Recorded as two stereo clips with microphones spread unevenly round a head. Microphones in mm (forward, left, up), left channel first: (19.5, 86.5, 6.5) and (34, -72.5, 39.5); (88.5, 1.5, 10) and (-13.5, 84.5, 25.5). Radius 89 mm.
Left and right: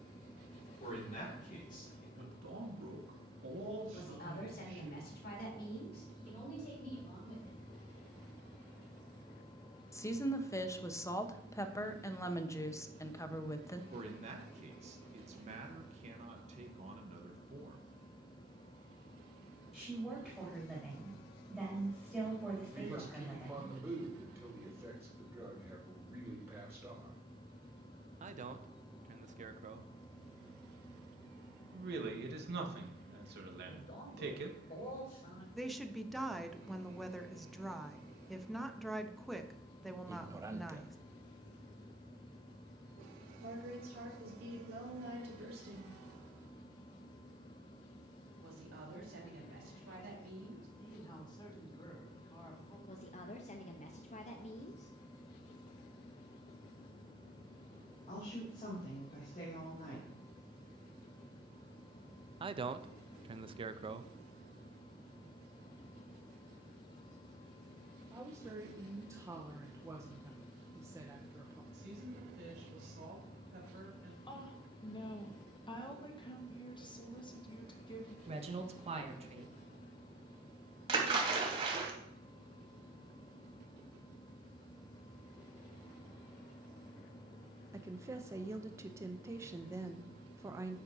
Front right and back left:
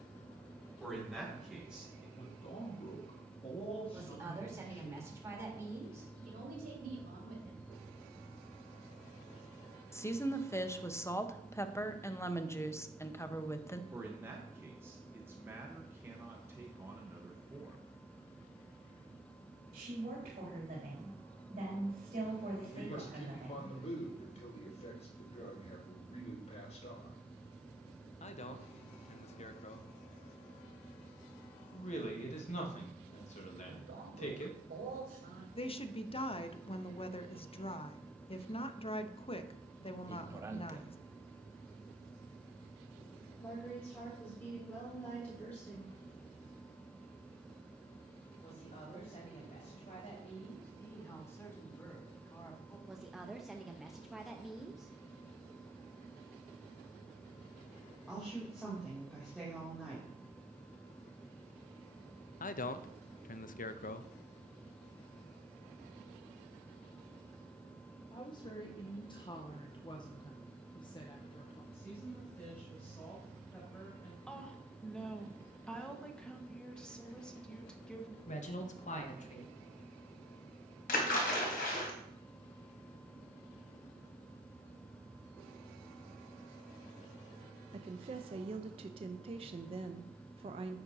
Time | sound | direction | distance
0.8 | a man speaking | 50° left | 5 m
2.2 | a man speaking | 95° right | 2.5 m
3.9 | a woman speaking | 70° left | 3.5 m
6.2 | a woman speaking | 155° left | 5 m
9.9 | a woman speaking | 30° left | 1.0 m
13.9 | a man speaking | 140° right | 1.0 m
19.7 | a woman speaking | 175° right | 4 m
22.7 | a man speaking | 5° right | 5 m
28.2 | a man speaking | 40° right | 0.9 m
31.7 | a man speaking | 65° right | 1.5 m
33.7 | a man speaking | 145° left | 5.5 m
35.5 | a woman speaking | 5° left | 0.8 m
40.1 | a man speaking | 160° right | 0.5 m
43.4 | a woman speaking | 120° right | 3.5 m
48.4 | a woman speaking | 100° right | 4 m
50.8 | a man speaking | 30° left | 3.5 m
52.9 | a woman speaking | 50° left | 0.9 m
58.1 | a woman speaking | 55° left | 2.5 m
62.4 | a man speaking | 25° right | 0.6 m
68.1 | a woman speaking | 5° right | 0.9 m
71.7 | a woman speaking | 120° right | 4 m
74.3 | a woman speaking | 40° left | 1.3 m
78.3 | a man speaking | 30° right | 1.4 m
80.9 | a splash | 35° right | 2 m
87.7 | a woman speaking | 165° right | 0.6 m